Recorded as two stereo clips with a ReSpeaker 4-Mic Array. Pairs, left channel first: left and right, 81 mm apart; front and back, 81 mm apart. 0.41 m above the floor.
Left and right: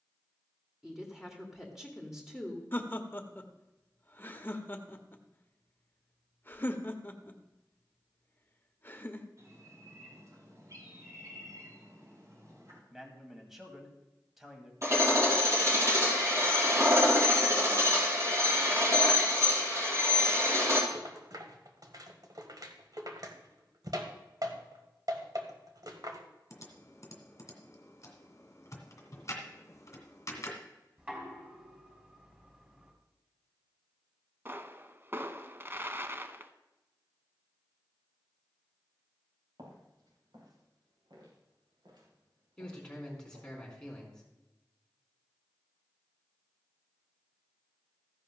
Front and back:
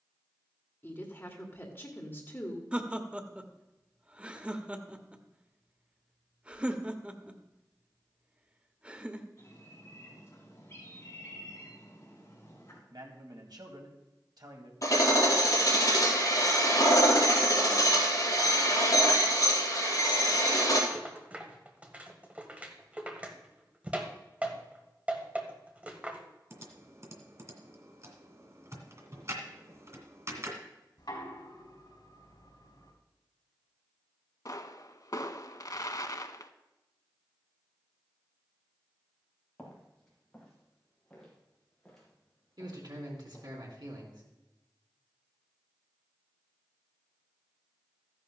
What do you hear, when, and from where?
0.8 s a woman speaking: 15° right, 1.5 m
2.7 s laughter: 125° left, 0.9 m
9.4 s a bird: 50° right, 4.5 m
12.9 s a man speaking: 175° right, 2 m
14.8 s hammering: 40° right, 4 m
20.9 s a rattle: 110° right, 1.4 m
26.5 s typing on a keyboard: 135° left, 2 m
31.0 s knocking: 15° right, 3 m
34.5 s a pop: 30° right, 0.7 m
39.6 s footsteps: 80° right, 6.5 m
42.6 s a man speaking: 170° left, 4 m